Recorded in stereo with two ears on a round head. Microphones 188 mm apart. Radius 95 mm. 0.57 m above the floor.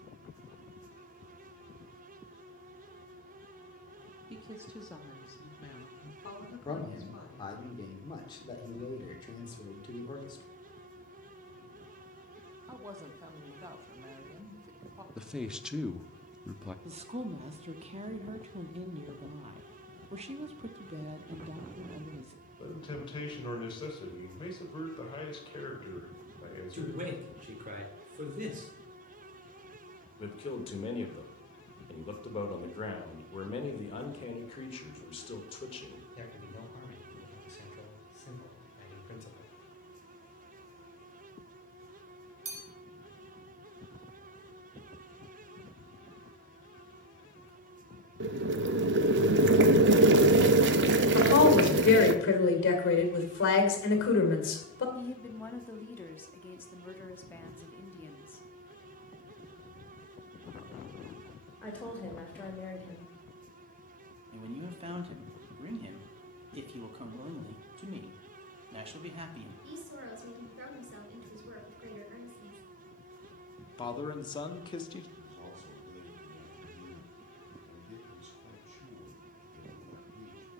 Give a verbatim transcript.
He kissed his eyes and mouth and followed the From him, Haydn gained much that he later transferred to the orchestra. I wasn't coming without you, Marion. The face, too, replied. The schoolmaster carried her to an inn nearby, where she was put to bed and Doctor uneasy. But temptation or necessity may subvert the highest character, I answered. To wait, she cried, for this. We've killed too many of them. And he looked about on the ground, where many of the uncanny creatures were still twitching. There can be no harmony between the central symbol and in principle. The hall was very prettily decorated with flags and accoutrements. But he had been one of the leaders against the murderous bands of Indians. I told him after I married him. And when you have found him, bring him, if he will come willingly, to me, and I shall be happy. These sorrows made him throw himself into his work with greater earnestness. Father and son kissed each other.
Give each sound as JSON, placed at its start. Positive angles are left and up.
{"t": 4.3, "sound": "a woman speaking", "side_deg": -25, "distance_m": 0.9}
{"t": 6.7, "sound": "a man speaking", "side_deg": 20, "distance_m": 1.8}
{"t": 12.7, "sound": "a woman speaking", "side_deg": -15, "distance_m": 0.8}
{"t": 15.2, "sound": "a man speaking", "side_deg": -5, "distance_m": 0.6}
{"t": 16.9, "sound": "a woman speaking", "side_deg": -30, "distance_m": 0.7}
{"t": 22.6, "sound": "a man speaking", "side_deg": 25, "distance_m": 2.5}
{"t": 26.7, "sound": "a man speaking", "side_deg": -35, "distance_m": 2.0}
{"t": 30.2, "sound": "a man speaking", "side_deg": 25, "distance_m": 1.8}
{"t": 36.1, "sound": "a man speaking", "side_deg": 35, "distance_m": 2.5}
{"t": 42.5, "sound": "a bell", "side_deg": -30, "distance_m": 1.3}
{"t": 48.2, "sound": "boiling", "side_deg": -55, "distance_m": 0.6}
{"t": 51.1, "sound": "a woman speaking", "side_deg": 60, "distance_m": 2.5}
{"t": 55.0, "sound": "a woman speaking", "side_deg": 10, "distance_m": 0.9}
{"t": 61.6, "sound": "a woman speaking", "side_deg": 5, "distance_m": 2.5}
{"t": 64.3, "sound": "a man speaking", "side_deg": -30, "distance_m": 1.0}
{"t": 69.6, "sound": "a woman speaking", "side_deg": -55, "distance_m": 2.0}
{"t": 73.8, "sound": "a man speaking", "side_deg": 25, "distance_m": 0.9}
{"t": 75.2, "sound": "a man speaking", "side_deg": -35, "distance_m": 2.5}